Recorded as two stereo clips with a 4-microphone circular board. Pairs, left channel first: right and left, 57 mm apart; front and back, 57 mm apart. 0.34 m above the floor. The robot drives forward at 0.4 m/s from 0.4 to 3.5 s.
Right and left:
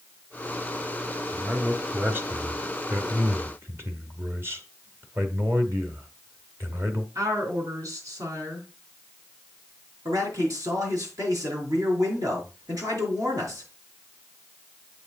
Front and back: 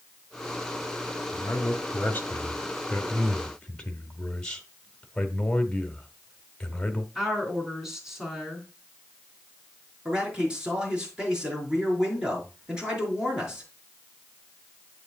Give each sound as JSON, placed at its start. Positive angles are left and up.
{"t": 1.3, "sound": "a man speaking", "azimuth_deg": 40, "distance_m": 2.0}
{"t": 7.2, "sound": "a woman speaking", "azimuth_deg": 95, "distance_m": 3.5}
{"t": 10.1, "sound": "a man speaking", "azimuth_deg": 100, "distance_m": 5.0}